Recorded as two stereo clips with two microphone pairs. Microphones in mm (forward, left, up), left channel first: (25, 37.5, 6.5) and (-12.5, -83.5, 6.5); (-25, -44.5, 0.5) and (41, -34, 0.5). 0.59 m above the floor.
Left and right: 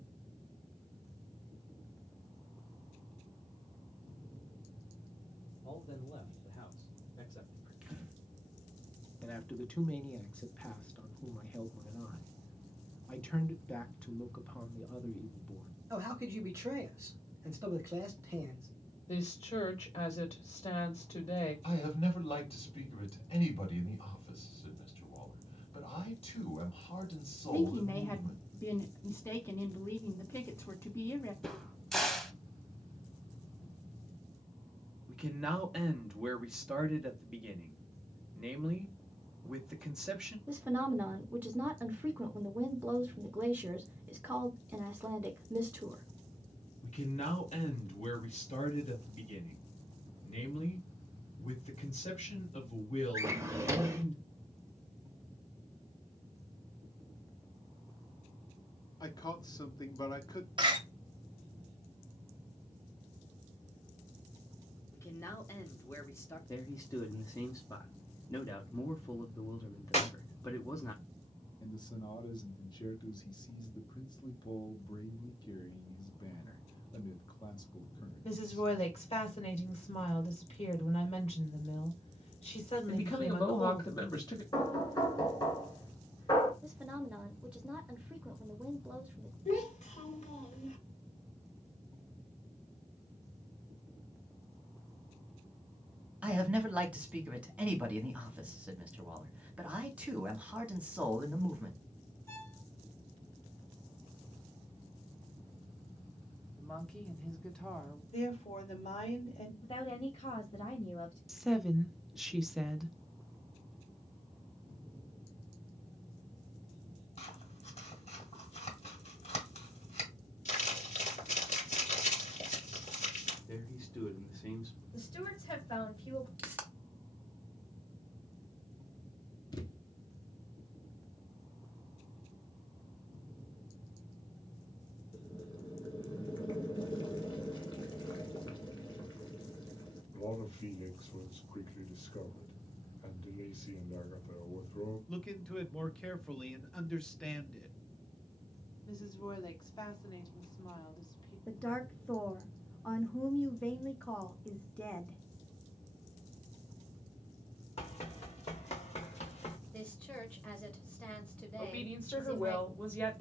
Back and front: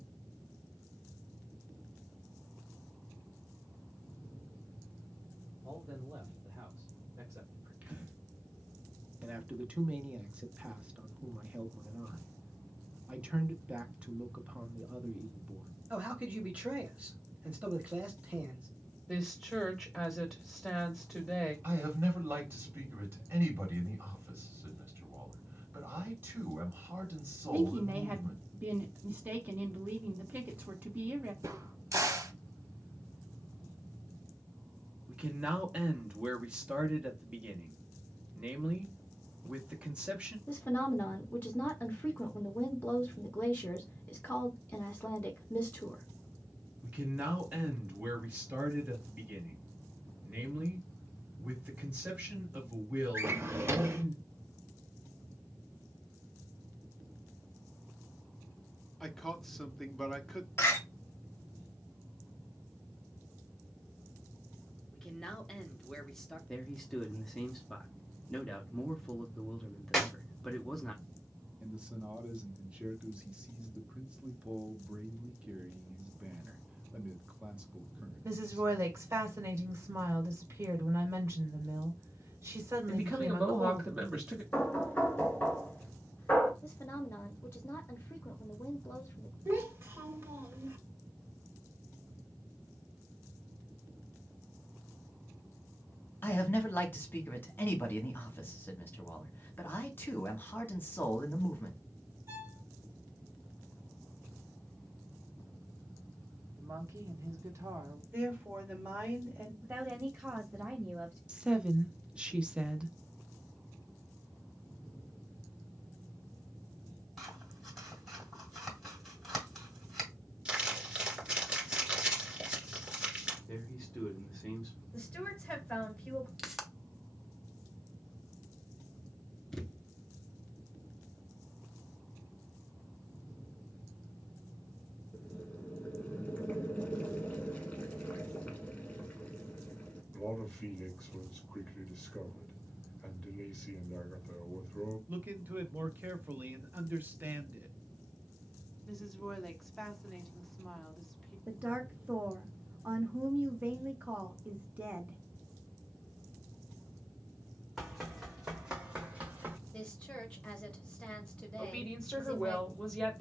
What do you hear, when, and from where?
5.6 s a man speaking: 85° left, 1.5 m; by 7.7 s 20° left, 1.4 m
7.8 s breathing: 30° right, 0.8 m
9.2 s a man speaking: 10° left, 0.6 m
15.9 s a man speaking: 50° right, 1.3 m
19.1 s a woman speaking: 95° left, 1.8 m
21.6 s a man speaking: 60° left, 1.9 m
27.5 s a woman speaking: 25° left, 0.7 m
31.4 s a crack: 15° right, 0.6 m
35.1 s a man speaking: 30° right, 0.9 m
40.5 s a woman speaking: 165° right, 0.7 m
46.8 s a man speaking: 80° left, 2.0 m
53.1 s a drawer: 45° right, 0.6 m
59.0 s a man speaking: 105° left, 0.7 m
60.6 s a door slam: 140° right, 0.8 m
64.9 s a man speaking: 115° left, 0.9 m
66.5 s a man speaking: 105° left, 0.6 m
69.9 s a clap: 90° left, 1.7 m
71.6 s a man speaking: 65° left, 0.9 m
78.2 s a woman speaking: 50° left, 1.4 m
82.9 s a woman speaking: 65° left, 1.2 m
84.5 s knocking: 125° left, 1.4 m
86.6 s a woman speaking: 175° left, 0.7 m
89.5 s a child speaking: 60° left, 1.5 m
96.2 s a man speaking: 175° right, 1.0 m
102.3 s a violin: 10° left, 1.6 m
106.6 s a woman speaking: 10° right, 1.0 m
108.1 s a woman speaking: 70° left, 1.8 m
109.6 s a woman speaking: 60° left, 1.0 m
111.3 s a woman speaking: 30° right, 0.6 m
117.2 s scissors: 100° left, 1.8 m
120.5 s crumpling: 80° left, 1.7 m
123.5 s a man speaking: 125° left, 1.0 m
124.9 s a woman speaking: 115° left, 2.0 m
126.4 s a pop: 65° right, 0.7 m
129.5 s a thud: 110° left, 0.6 m
135.1 s boiling: 120° left, 1.1 m
140.1 s a man speaking: 100° left, 2.0 m
145.1 s a man speaking: 10° right, 0.7 m
148.9 s a woman speaking: 105° left, 0.9 m
151.5 s a woman speaking: 5° left, 0.6 m
157.8 s running footsteps: 95° left, 1.6 m; by 159.6 s 60° left, 1.0 m
159.7 s a woman speaking: 140° left, 1.1 m
161.6 s a woman speaking: 125° left, 1.2 m